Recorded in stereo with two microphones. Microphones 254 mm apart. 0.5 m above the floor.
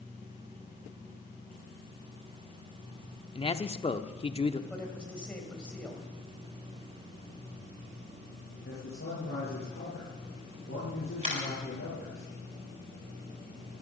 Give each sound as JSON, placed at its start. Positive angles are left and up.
{"t": 3.4, "sound": "a man speaking", "side_deg": 25, "distance_m": 0.7}
{"t": 4.7, "sound": "a woman speaking", "side_deg": 5, "distance_m": 3.0}
{"t": 8.7, "sound": "a man speaking", "side_deg": 55, "distance_m": 7.5}
{"t": 11.2, "sound": "a camera shutter", "side_deg": -30, "distance_m": 4.0}